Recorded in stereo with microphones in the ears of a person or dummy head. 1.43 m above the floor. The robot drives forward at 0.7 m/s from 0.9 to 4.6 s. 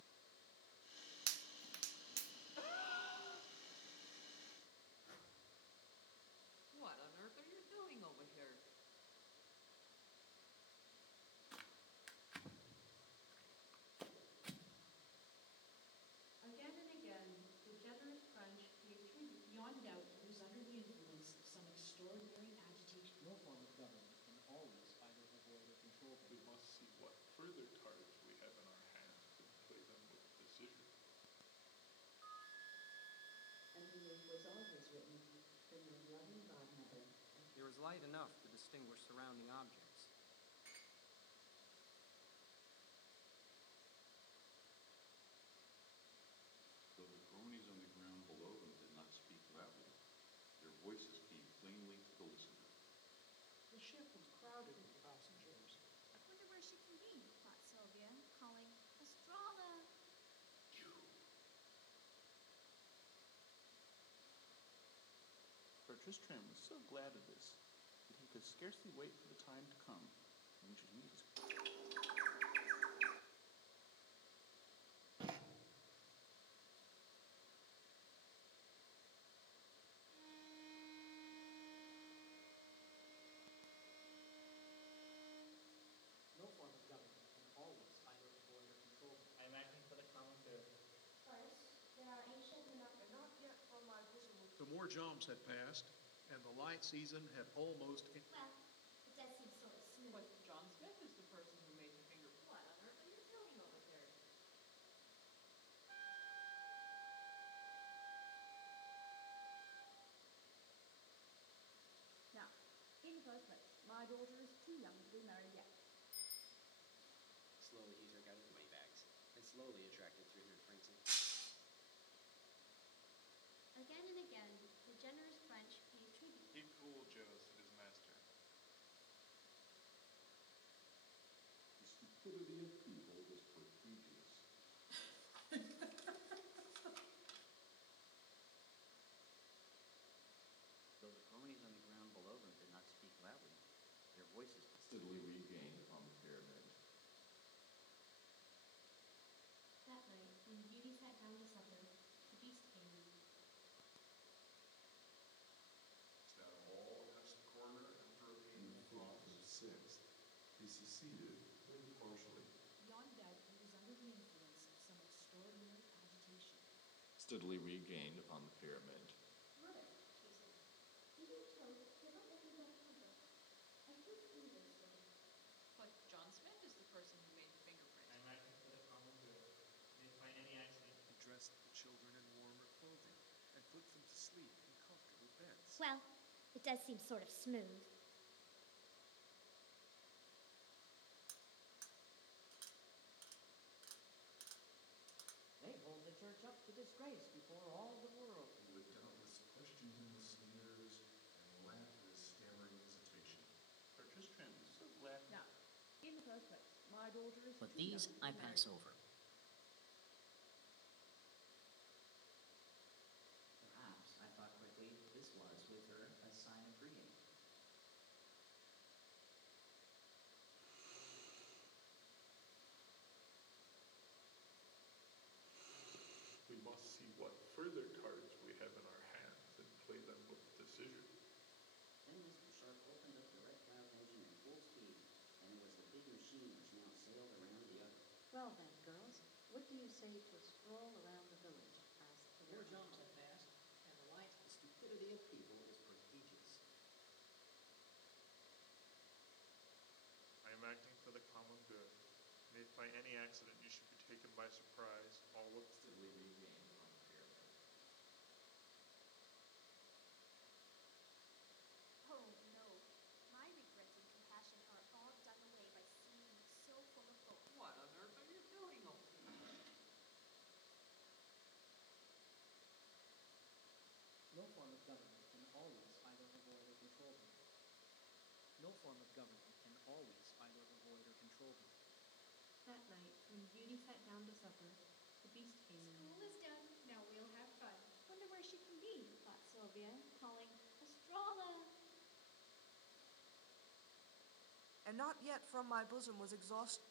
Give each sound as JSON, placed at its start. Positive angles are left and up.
{"t": 1.3, "sound": "a pop", "side_deg": -75, "distance_m": 0.6}
{"t": 2.6, "sound": "a gasp", "side_deg": 45, "distance_m": 0.9}
{"t": 5.0, "sound": "a whoosh", "side_deg": 45, "distance_m": 7.5}
{"t": 6.7, "sound": "a woman speaking", "side_deg": 50, "distance_m": 0.9}
{"t": 11.5, "sound": "tearing paper", "side_deg": 5, "distance_m": 0.8}
{"t": 16.4, "sound": "a woman speaking", "side_deg": 50, "distance_m": 4.0}
{"t": 19.4, "sound": "a woman speaking", "side_deg": 0, "distance_m": 3.5}
{"t": 23.2, "sound": "a man speaking", "side_deg": 25, "distance_m": 4.0}
{"t": 26.3, "sound": "a man speaking", "side_deg": 30, "distance_m": 1.3}
{"t": 32.2, "sound": "a flute", "side_deg": -80, "distance_m": 1.2}
{"t": 33.7, "sound": "a woman speaking", "side_deg": -15, "distance_m": 2.0}
{"t": 37.5, "sound": "a man speaking", "side_deg": 70, "distance_m": 0.5}
{"t": 40.6, "sound": "a clink", "side_deg": -5, "distance_m": 2.5}
{"t": 47.0, "sound": "a man speaking", "side_deg": 5, "distance_m": 1.8}
{"t": 53.7, "sound": "a woman speaking", "side_deg": 0, "distance_m": 1.8}
{"t": 56.3, "sound": "a woman speaking", "side_deg": -65, "distance_m": 1.0}
{"t": 60.7, "sound": "whispering", "side_deg": 65, "distance_m": 2.5}
{"t": 65.9, "sound": "a man speaking", "side_deg": 15, "distance_m": 0.7}
{"t": 71.4, "sound": "a bird", "side_deg": -45, "distance_m": 0.5}
{"t": 75.2, "sound": "a door slam", "side_deg": -30, "distance_m": 0.9}
{"t": 80.1, "sound": "a violin", "side_deg": -50, "distance_m": 1.7}
{"t": 86.3, "sound": "a man speaking", "side_deg": 15, "distance_m": 1.7}
{"t": 89.4, "sound": "a man speaking", "side_deg": 35, "distance_m": 2.5}
{"t": 91.3, "sound": "a woman speaking", "side_deg": -30, "distance_m": 5.5}
{"t": 93.0, "sound": "a woman speaking", "side_deg": -30, "distance_m": 3.5}
{"t": 94.6, "sound": "a man speaking", "side_deg": 70, "distance_m": 0.7}
{"t": 98.3, "sound": "a woman speaking", "side_deg": -40, "distance_m": 6.5}
{"t": 100.1, "sound": "a woman speaking", "side_deg": -5, "distance_m": 1.5}
{"t": 102.4, "sound": "a woman speaking", "side_deg": 60, "distance_m": 1.7}
{"t": 105.9, "sound": "a flute", "side_deg": -35, "distance_m": 1.8}
{"t": 112.3, "sound": "a woman speaking", "side_deg": -55, "distance_m": 0.8}
{"t": 116.1, "sound": "a bicycle bell", "side_deg": 55, "distance_m": 4.5}
{"t": 117.6, "sound": "a man speaking", "side_deg": -20, "distance_m": 1.2}
{"t": 121.0, "sound": "breaking glass", "side_deg": -10, "distance_m": 1.9}
{"t": 123.8, "sound": "a woman speaking", "side_deg": 60, "distance_m": 1.2}
{"t": 126.5, "sound": "a man speaking", "side_deg": 0, "distance_m": 1.5}
{"t": 131.8, "sound": "a man speaking", "side_deg": -25, "distance_m": 1.4}
{"t": 134.9, "sound": "a giggle", "side_deg": -70, "distance_m": 1.7}
{"t": 141.0, "sound": "a man speaking", "side_deg": -5, "distance_m": 0.8}
{"t": 144.8, "sound": "a man speaking", "side_deg": 45, "distance_m": 1.3}
{"t": 149.9, "sound": "a woman speaking", "side_deg": -30, "distance_m": 6.0}
{"t": 156.2, "sound": "a man speaking", "side_deg": -75, "distance_m": 5.5}
{"t": 158.5, "sound": "a man speaking", "side_deg": -70, "distance_m": 4.0}
{"t": 162.8, "sound": "a woman speaking", "side_deg": -25, "distance_m": 1.5}
{"t": 167.2, "sound": "a man speaking", "side_deg": 30, "distance_m": 0.9}
{"t": 169.6, "sound": "a woman speaking", "side_deg": -30, "distance_m": 8.0}
{"t": 175.8, "sound": "a woman speaking", "side_deg": -75, "distance_m": 1.3}
{"t": 178.1, "sound": "a man speaking", "side_deg": 85, "distance_m": 4.0}
{"t": 181.1, "sound": "a man speaking", "side_deg": -60, "distance_m": 0.8}
{"t": 185.8, "sound": "a woman speaking", "side_deg": -40, "distance_m": 0.7}
{"t": 191.3, "sound": "cutlery clinking", "side_deg": -70, "distance_m": 1.7}
{"t": 195.6, "sound": "a man speaking", "side_deg": -20, "distance_m": 1.2}
{"t": 198.6, "sound": "a man speaking", "side_deg": 75, "distance_m": 3.0}
{"t": 204.0, "sound": "a man speaking", "side_deg": 0, "distance_m": 3.5}
{"t": 205.3, "sound": "a woman speaking", "side_deg": 40, "distance_m": 0.8}
{"t": 207.6, "sound": "a man speaking", "side_deg": -75, "distance_m": 0.7}
{"t": 213.6, "sound": "a man speaking", "side_deg": -65, "distance_m": 1.7}
{"t": 220.6, "sound": "snoring", "side_deg": -45, "distance_m": 1.4}
{"t": 226.5, "sound": "a man speaking", "side_deg": -40, "distance_m": 1.8}
{"t": 232.1, "sound": "a man speaking", "side_deg": -75, "distance_m": 1.5}
{"t": 238.3, "sound": "a woman speaking", "side_deg": 20, "distance_m": 1.3}
{"t": 242.4, "sound": "a man speaking", "side_deg": -55, "distance_m": 1.6}
{"t": 244.4, "sound": "a man speaking", "side_deg": 75, "distance_m": 1.5}
{"t": 250.4, "sound": "a man speaking", "side_deg": -85, "distance_m": 0.9}
{"t": 255.7, "sound": "a man speaking", "side_deg": -70, "distance_m": 6.5}
{"t": 262.0, "sound": "a woman speaking", "side_deg": -85, "distance_m": 1.3}
{"t": 267.5, "sound": "a woman speaking", "side_deg": -10, "distance_m": 3.0}
{"t": 269.1, "sound": "a drawer", "side_deg": -85, "distance_m": 7.0}
{"t": 274.3, "sound": "a man speaking", "side_deg": -40, "distance_m": 1.0}
{"t": 278.6, "sound": "a man speaking", "side_deg": 60, "distance_m": 0.5}
{"t": 282.7, "sound": "a woman speaking", "side_deg": -10, "distance_m": 1.0}
{"t": 285.8, "sound": "a woman speaking", "side_deg": 45, "distance_m": 2.0}
{"t": 288.1, "sound": "a woman speaking", "side_deg": 35, "distance_m": 1.1}
{"t": 294.9, "sound": "a woman speaking", "side_deg": -65, "distance_m": 0.5}